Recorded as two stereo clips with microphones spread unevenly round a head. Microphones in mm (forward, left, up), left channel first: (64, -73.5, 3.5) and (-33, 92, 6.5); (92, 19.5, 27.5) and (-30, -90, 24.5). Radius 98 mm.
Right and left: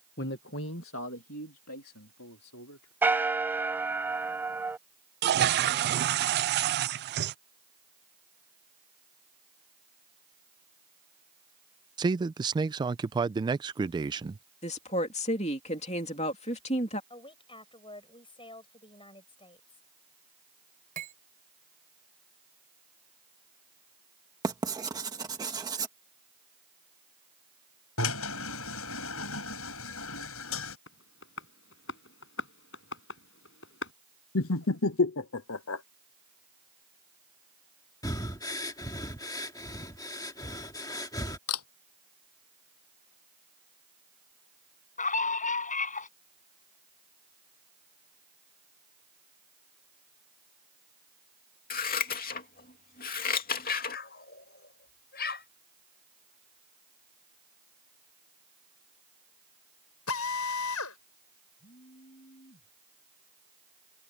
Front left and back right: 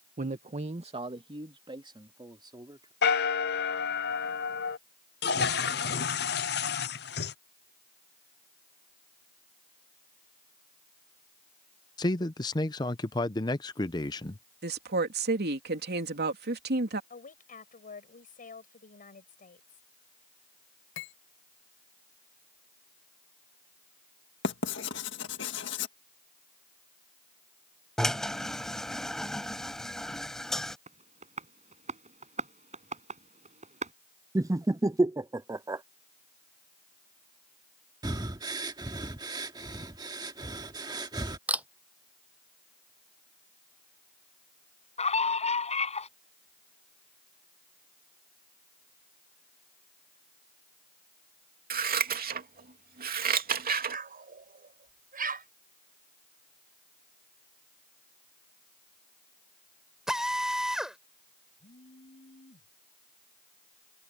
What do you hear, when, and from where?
0.2 s a man speaking: 100° right; by 2.9 s 70° right
3.0 s a bell: 40° left
5.2 s a toilet flushing: 85° left
12.0 s a man speaking: 80° left
14.6 s a woman speaking: 120° right
17.1 s a woman speaking: 5° left
21.0 s cutlery clinking: 70° left
24.4 s writing: 50° left
28.0 s a drill: 45° right
30.9 s tapping: 90° right
34.4 s laughter: 70° right
38.0 s breathing: 110° right
41.5 s a camera shutter: 55° right
45.0 s a scream: 10° right
51.7 s scissors: 110° right
53.6 s an explosion: 105° right
60.1 s a drill: 50° right
61.6 s a phone buzzing: 10° right